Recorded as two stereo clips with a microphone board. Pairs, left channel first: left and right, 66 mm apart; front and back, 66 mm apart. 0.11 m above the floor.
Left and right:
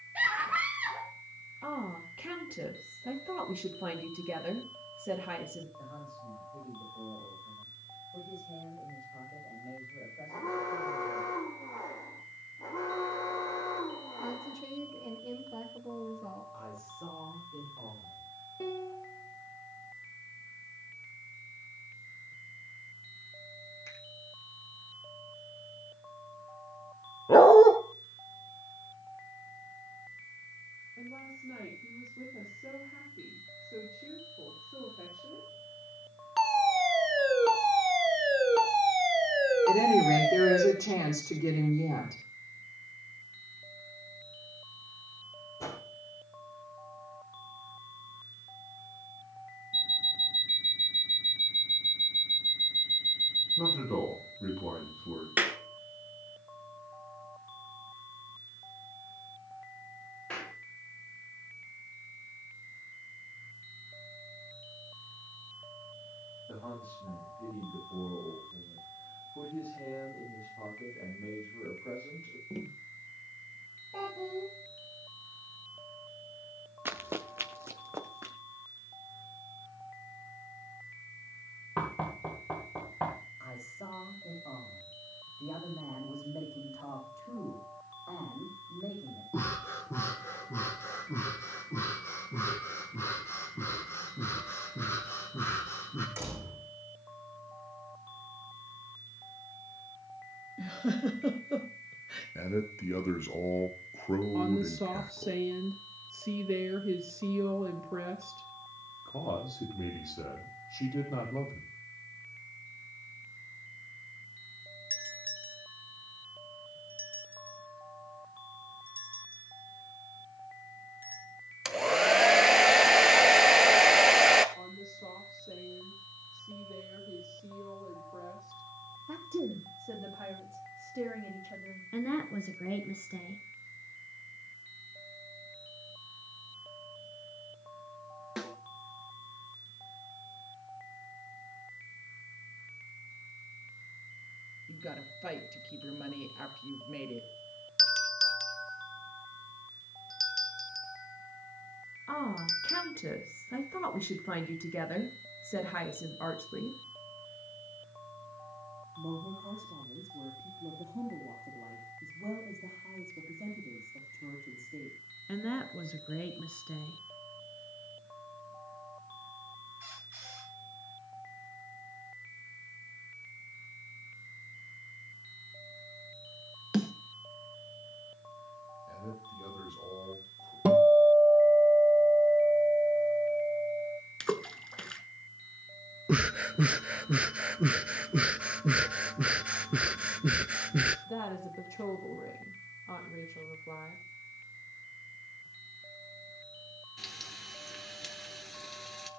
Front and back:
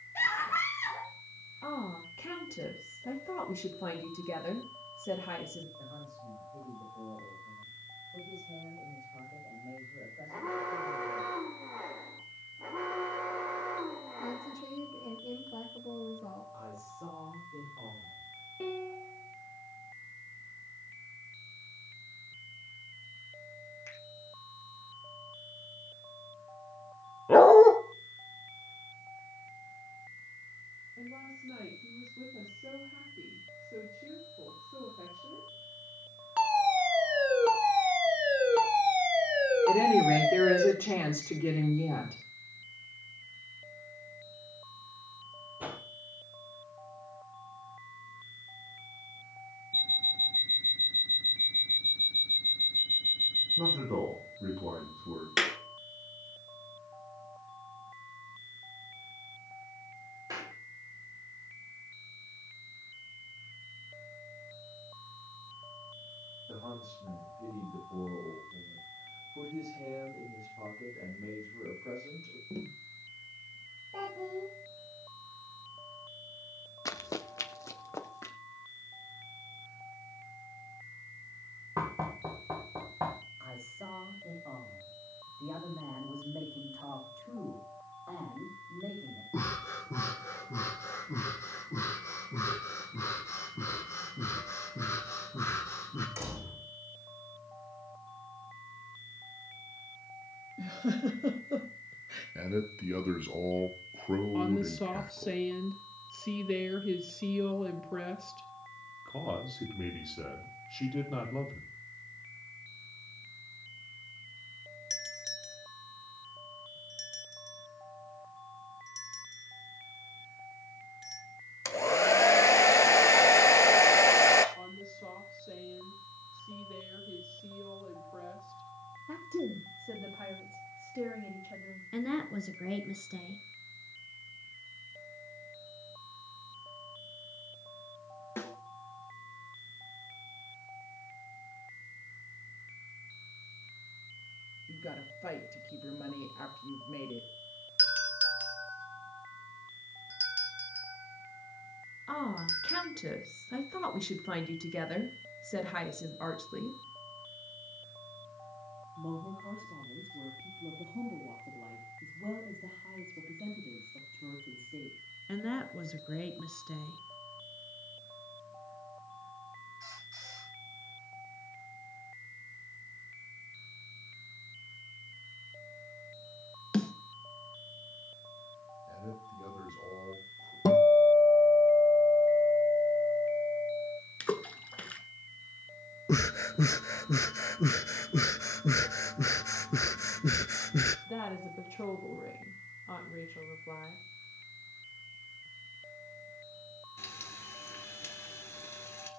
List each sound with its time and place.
0.1 s a scream: 30° right, 2 m
1.6 s a woman speaking: 30° right, 2.5 m
5.8 s a man speaking: 165° left, 8 m
10.3 s an alarm: 115° left, 5 m
14.2 s a woman speaking: straight ahead, 3.5 m
16.5 s a man speaking: 170° left, 7.5 m
18.6 s a piano: 65° left, 3 m
23.9 s a finger snap: 50° left, 4 m
27.3 s a dog barking: 65° left, 3 m
31.0 s a woman speaking: 175° left, 5.5 m
36.4 s a fire alarm: straight behind, 2 m
39.7 s a woman speaking: 60° left, 5.5 m
45.6 s a whoosh: 120° left, 1.9 m
49.7 s an alarm clock: 150° right, 0.7 m
53.6 s a man speaking: 165° left, 9 m
55.4 s a clap: 100° right, 1.6 m
60.3 s a clap: 165° left, 8.5 m
66.5 s a man speaking: 155° left, 8.5 m
72.5 s tapping: 170° right, 1.1 m
73.9 s a child speaking: 175° right, 5 m
76.8 s running footsteps: 30° right, 1.1 m; by 78.3 s 40° right, 2 m
81.8 s knocking: 155° left, 2.5 m
83.4 s a man speaking: 130° left, 6.5 m
89.3 s breathing: 40° left, 3 m
96.2 s a door slam: 140° right, 4.5 m
100.6 s a giggle: 170° right, 2 m
102.3 s a man speaking: 125° left, 1.5 m
104.3 s a woman speaking: 80° right, 2 m
109.0 s a man speaking: 80° left, 4 m
114.9 s a doorbell: 100° right, 2 m
121.7 s a hair dryer: 10° right, 1.1 m
124.5 s a woman speaking: 75° left, 4.5 m
129.1 s a woman speaking: 135° right, 3.5 m
131.9 s a woman speaking: 80° left, 1.4 m
138.4 s a snare drum: 15° right, 2 m
144.7 s a woman speaking: 10° right, 2.5 m
147.8 s a doorbell: 170° left, 1.7 m
152.1 s a woman speaking: 75° left, 1.8 m
159.0 s a woman speaking: 120° right, 3 m
165.3 s a woman speaking: 60° left, 1.2 m
169.8 s a squeak: 160° right, 7.5 m
176.7 s a snare drum: 40° right, 1.7 m
178.9 s a man speaking: straight behind, 5 m
180.7 s a guitar: 25° right, 0.9 m
184.2 s a splash: 25° left, 1.1 m
186.1 s breathing: 20° right, 0.5 m
191.1 s a woman speaking: 50° left, 3.5 m
197.0 s frying: straight ahead, 1.8 m